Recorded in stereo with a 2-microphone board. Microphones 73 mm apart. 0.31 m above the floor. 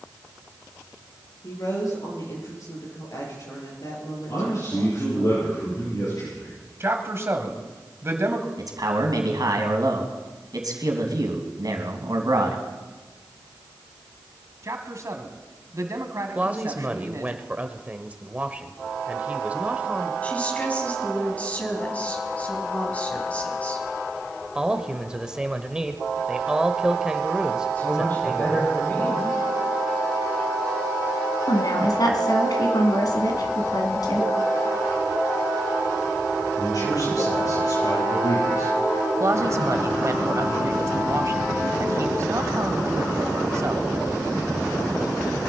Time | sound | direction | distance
1.4 | a woman speaking | 55° left (ahead or behind) | 8 m
4.3 | a man speaking | 55° left (ahead or behind) | 7.5 m
6.8 | a man speaking | 35° right (ahead or behind) | 2.0 m
8.6 | a man speaking | 60° right (ahead or behind) | 3 m
14.6 | a man speaking | 45° right (ahead or behind) | 1.8 m
16.4 | a woman speaking | 20° right (ahead or behind) | 1.1 m
20.2 | a woman speaking | 20° left (ahead or behind) | 3 m
24.6 | a man speaking | 10° right (ahead or behind) | 0.9 m
27.8 | a man speaking | 30° left (ahead or behind) | 9.5 m
31.5 | a woman speaking | 65° left (ahead or behind) | 3 m
36.6 | a man speaking | 60° left (ahead or behind) | 9.5 m
39.2 | a woman speaking | 45° right (ahead or behind) | 1.3 m